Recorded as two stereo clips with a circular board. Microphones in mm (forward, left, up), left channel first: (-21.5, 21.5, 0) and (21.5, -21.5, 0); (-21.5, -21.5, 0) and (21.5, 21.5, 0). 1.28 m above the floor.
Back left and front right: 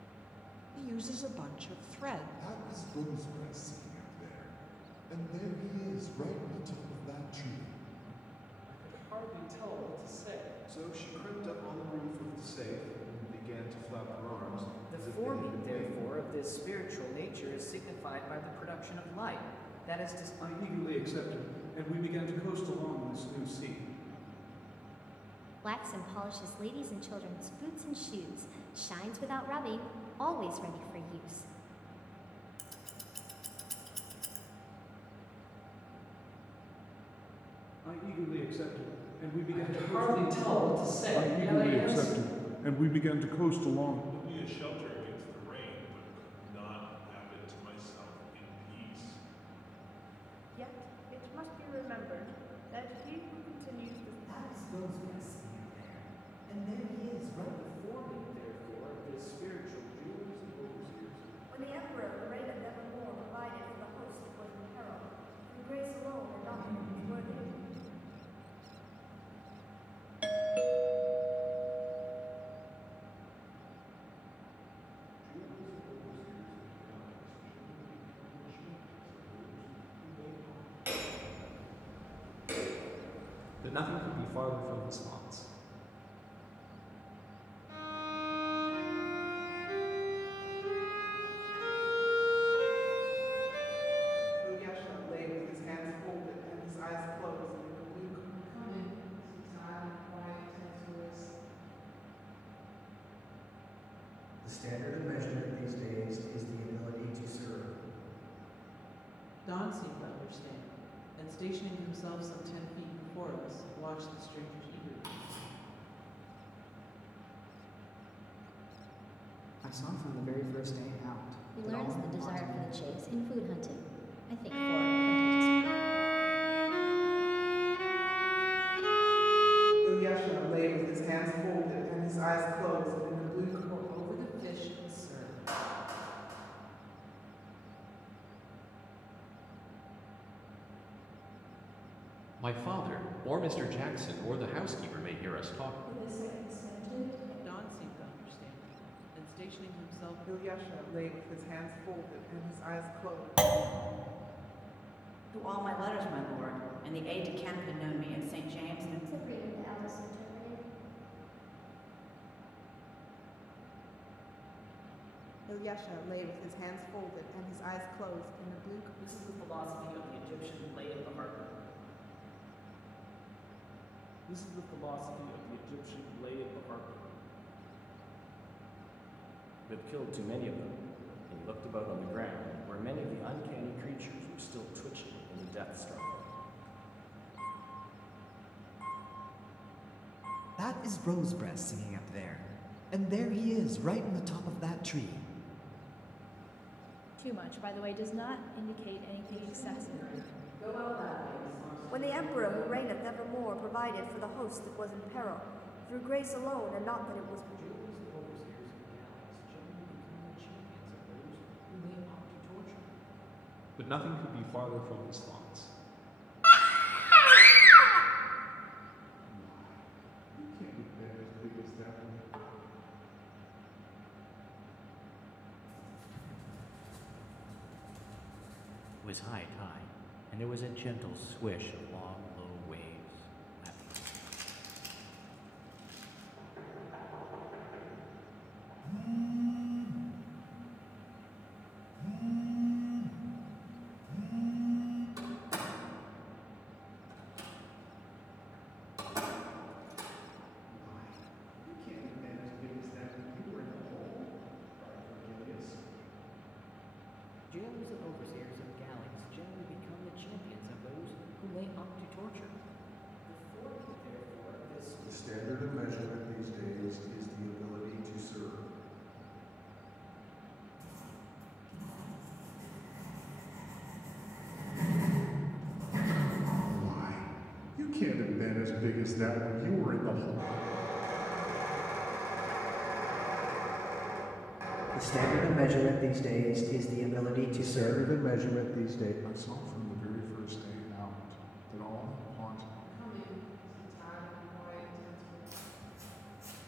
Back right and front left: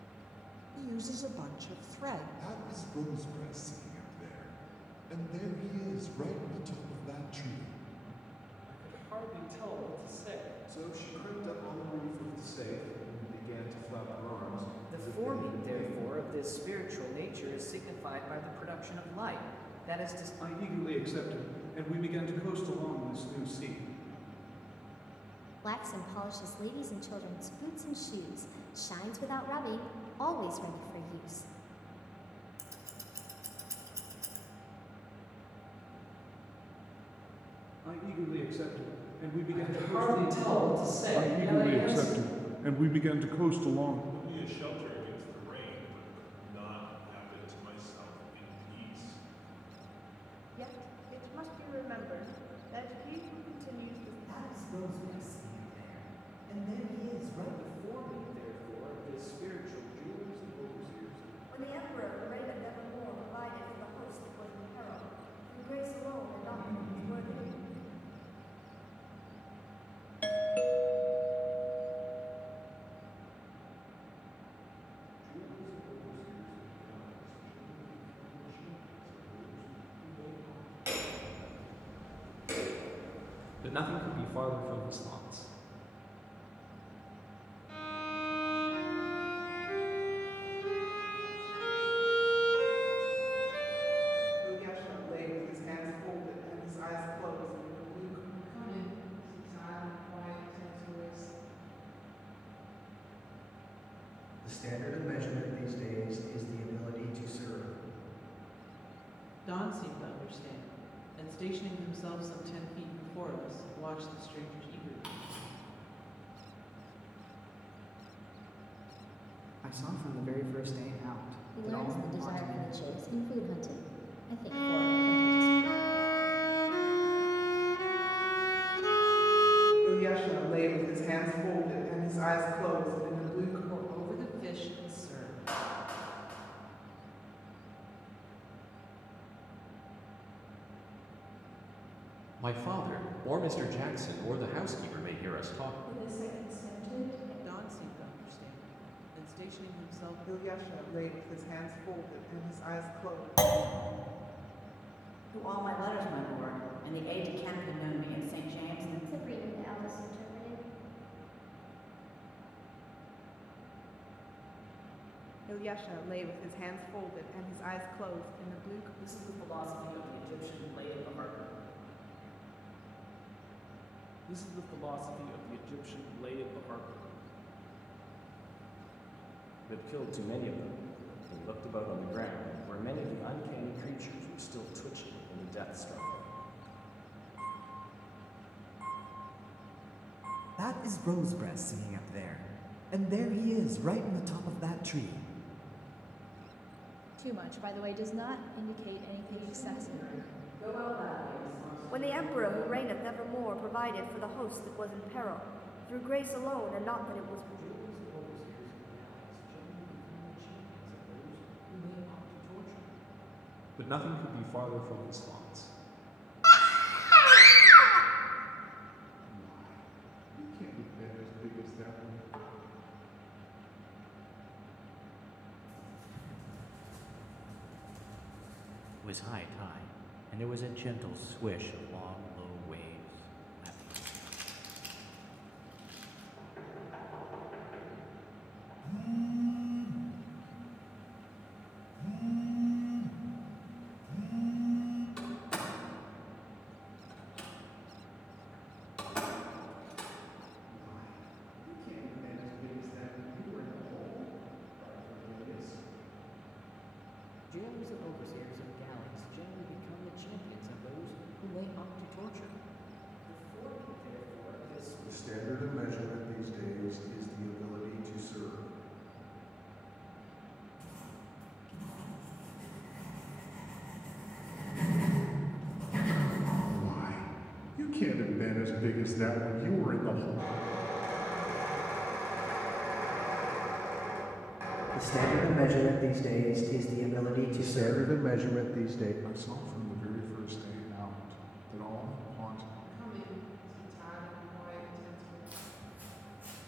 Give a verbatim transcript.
He uses a bunch of thread. That was Rosebreast sitting up there. And there he is, right on the top of that tree. I could hardly tell what to say. So she crept up on the roof of the safe and began to flap her arms. The forming, therefore, of this spiritual nature is signified by the production of light. That is to... I eagerly accepted, and we began to coast along this new sea. Waxen polishes ladies' and children's boots and shoes, shines without rubbing, always ready for use. I eagerly accepted, and we began to hardly tell what to say. I eagerly accepted, and we began to coast along. Be a shelter against the rain, but not have it to myself in peace. Yet it must be remembered that he who continues the that's Rosebreast sitting there, and then he is right before me, therefore, of this spiritual jewels and rosiers. When the emperor, the reign of Nevermore, provided for the host that was in peril, through grace alone the document was worthy. But nothing could be farther from his thoughts. Yeshua lay with his hands folded and his eyes closed. Luke, come in. He's silent, quiet, tense. The standard of measurement these days is the ability to serve. Don seemed to understand, and stationing himself some ten feet before us, watched the strangers eagerly. I saw from the very first day out. He learns the desire for the chase in food hunting. I think for Ilyasha lay with his hands folded and his eyes closed, and the blue pour over the fish and serve. My father, or Mister Jackson, or the housekeeper may hear us talk. For this I consented. Don seemed to understand, and stationing himself, Ilyasha lay with his hands folded and his eyes closed. To all my letters, my lord, and the aide de camp had known me at Saint James, and Cyprian and Alice interpreted. Ilyasha lay with his hands folded and his eyes closed in the blue. This is the philosophy of the Egyptian lay of the heart. This is the philosophy of the Egyptian lay of the heart. That killed too many of them. He looked about on the ground, where many of the uncanny creatures were still twitching in the death struggle. That is Rosebreast singing up there. And there he is, right on the top of that tree. Too much, by the way, does not indicate anything excessive. Go out that way. When the emperor who reigneth evermore provided for the host that was in peril, through grace alone, and not that it was... But nothing could be farther from his thoughts. You can't get that as big as that one. It was high tide, and there was a gentle swish of long, low waves. Jailers and overseers of galleys generally become the champions of those who lay up to torture. The forming, therefore, of this... The standard of measurement these days is the ability to serve. Why? You can't have been as big as that when you were in the hole. The standard of measurement these days is the ability to serve. The standard of measurement these days. I saw from the very first day out that all want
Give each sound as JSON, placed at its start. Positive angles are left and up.
{"t": 0.8, "sound": "a woman speaking", "azimuth_deg": 30, "distance_m": 0.7}
{"t": 2.4, "sound": "a man speaking", "azimuth_deg": 140, "distance_m": 2.0}
{"t": 8.7, "sound": "a man speaking", "azimuth_deg": -10, "distance_m": 1.8}
{"t": 10.7, "sound": "a man speaking", "azimuth_deg": -145, "distance_m": 3.0}
{"t": 14.9, "sound": "a man speaking", "azimuth_deg": 90, "distance_m": 1.2}
{"t": 20.4, "sound": "a man speaking", "azimuth_deg": 150, "distance_m": 1.5}
{"t": 25.6, "sound": "a woman speaking", "azimuth_deg": -115, "distance_m": 0.8}
{"t": 32.6, "sound": "scissors", "azimuth_deg": 50, "distance_m": 1.1}
{"t": 37.9, "sound": "a man speaking", "azimuth_deg": 75, "distance_m": 1.1}
{"t": 39.5, "sound": "a man speaking", "azimuth_deg": 60, "distance_m": 3.5}
{"t": 41.1, "sound": "a man speaking", "azimuth_deg": 95, "distance_m": 0.5}
{"t": 44.1, "sound": "a man speaking", "azimuth_deg": 55, "distance_m": 3.5}
{"t": 50.5, "sound": "a woman speaking", "azimuth_deg": 10, "distance_m": 1.1}
{"t": 54.3, "sound": "a man speaking", "azimuth_deg": 45, "distance_m": 4.0}
{"t": 57.6, "sound": "a man speaking", "azimuth_deg": 80, "distance_m": 1.3}
{"t": 60.0, "sound": "a man speaking", "azimuth_deg": 115, "distance_m": 3.0}
{"t": 61.5, "sound": "a woman speaking", "azimuth_deg": -100, "distance_m": 3.0}
{"t": 66.4, "sound": "laughter", "azimuth_deg": -60, "distance_m": 2.5}
{"t": 70.2, "sound": "a doorbell", "azimuth_deg": -90, "distance_m": 0.7}
{"t": 75.2, "sound": "a man speaking", "azimuth_deg": 25, "distance_m": 5.0}
{"t": 80.9, "sound": "hammering", "azimuth_deg": 5, "distance_m": 3.0}
{"t": 83.6, "sound": "a man speaking", "azimuth_deg": -15, "distance_m": 1.1}
{"t": 87.7, "sound": "a violin", "azimuth_deg": -60, "distance_m": 1.7}
{"t": 94.4, "sound": "a woman speaking", "azimuth_deg": 65, "distance_m": 5.0}
{"t": 98.3, "sound": "a woman speaking", "azimuth_deg": -20, "distance_m": 4.5}
{"t": 104.4, "sound": "a man speaking", "azimuth_deg": -60, "distance_m": 5.0}
{"t": 109.5, "sound": "a woman speaking", "azimuth_deg": 155, "distance_m": 1.2}
{"t": 115.0, "sound": "ticking", "azimuth_deg": -30, "distance_m": 3.0}
{"t": 119.6, "sound": "a man speaking", "azimuth_deg": 105, "distance_m": 1.3}
{"t": 121.6, "sound": "a woman speaking", "azimuth_deg": -140, "distance_m": 1.1}
{"t": 124.5, "sound": "a violin", "azimuth_deg": -155, "distance_m": 0.6}
{"t": 129.8, "sound": "a woman speaking", "azimuth_deg": -65, "distance_m": 4.0}
{"t": 133.7, "sound": "a woman speaking", "azimuth_deg": -35, "distance_m": 1.9}
{"t": 135.5, "sound": "a clap", "azimuth_deg": -70, "distance_m": 2.5}
{"t": 142.4, "sound": "a man speaking", "azimuth_deg": 25, "distance_m": 0.9}
{"t": 145.9, "sound": "a woman speaking", "azimuth_deg": -60, "distance_m": 3.0}
{"t": 147.4, "sound": "a woman speaking", "azimuth_deg": 70, "distance_m": 1.0}
{"t": 150.3, "sound": "a woman speaking", "azimuth_deg": -105, "distance_m": 0.8}
{"t": 153.4, "sound": "a clunk", "azimuth_deg": -120, "distance_m": 0.8}
{"t": 155.3, "sound": "a woman speaking", "azimuth_deg": -135, "distance_m": 2.0}
{"t": 159.1, "sound": "a woman speaking", "azimuth_deg": -20, "distance_m": 3.0}
{"t": 165.5, "sound": "a woman speaking", "azimuth_deg": 155, "distance_m": 0.5}
{"t": 169.0, "sound": "a man speaking", "azimuth_deg": -160, "distance_m": 2.0}
{"t": 174.3, "sound": "a man speaking", "azimuth_deg": 135, "distance_m": 0.8}
{"t": 179.7, "sound": "a man speaking", "azimuth_deg": -100, "distance_m": 1.2}
{"t": 186.0, "sound": "a camera shutter", "azimuth_deg": 80, "distance_m": 1.7}
{"t": 190.6, "sound": "a man speaking", "azimuth_deg": 60, "distance_m": 0.6}
{"t": 197.2, "sound": "a woman speaking", "azimuth_deg": 80, "distance_m": 0.6}
{"t": 199.3, "sound": "a woman speaking", "azimuth_deg": 60, "distance_m": 4.5}
{"t": 201.9, "sound": "a woman speaking", "azimuth_deg": 165, "distance_m": 0.8}
{"t": 207.6, "sound": "a man speaking", "azimuth_deg": 50, "distance_m": 3.5}
{"t": 213.8, "sound": "a man speaking", "azimuth_deg": 25, "distance_m": 0.8}
{"t": 216.4, "sound": "a scream", "azimuth_deg": -165, "distance_m": 0.7}
{"t": 219.3, "sound": "a man speaking", "azimuth_deg": 120, "distance_m": 1.3}
{"t": 222.3, "sound": "a thud", "azimuth_deg": -95, "distance_m": 1.5}
{"t": 225.7, "sound": "writing", "azimuth_deg": 50, "distance_m": 4.5}
{"t": 229.0, "sound": "a man speaking", "azimuth_deg": 85, "distance_m": 0.6}
{"t": 233.7, "sound": "crumpling", "azimuth_deg": -10, "distance_m": 1.3}
{"t": 236.4, "sound": "knocking", "azimuth_deg": -50, "distance_m": 3.0}
{"t": 238.8, "sound": "a phone buzzing", "azimuth_deg": 0, "distance_m": 2.0}
{"t": 245.2, "sound": "a door slam", "azimuth_deg": -60, "distance_m": 2.0}
{"t": 250.7, "sound": "a man speaking", "azimuth_deg": 60, "distance_m": 2.0}
{"t": 257.5, "sound": "a man speaking", "azimuth_deg": -165, "distance_m": 1.2}
{"t": 263.3, "sound": "a man speaking", "azimuth_deg": 80, "distance_m": 3.0}
{"t": 265.1, "sound": "a man speaking", "azimuth_deg": -5, "distance_m": 2.5}
{"t": 270.8, "sound": "writing", "azimuth_deg": -60, "distance_m": 4.0}
{"t": 276.7, "sound": "a man speaking", "azimuth_deg": -85, "distance_m": 1.7}
{"t": 280.4, "sound": "a squeak", "azimuth_deg": 0, "distance_m": 4.5}
{"t": 284.9, "sound": "a man speaking", "azimuth_deg": -160, "distance_m": 1.7}
{"t": 287.6, "sound": "a man speaking", "azimuth_deg": 120, "distance_m": 0.6}
{"t": 289.2, "sound": "a man speaking", "azimuth_deg": 95, "distance_m": 1.4}
{"t": 292.8, "sound": "a woman speaking", "azimuth_deg": 105, "distance_m": 2.0}
{"t": 295.5, "sound": "footsteps", "azimuth_deg": -20, "distance_m": 2.5}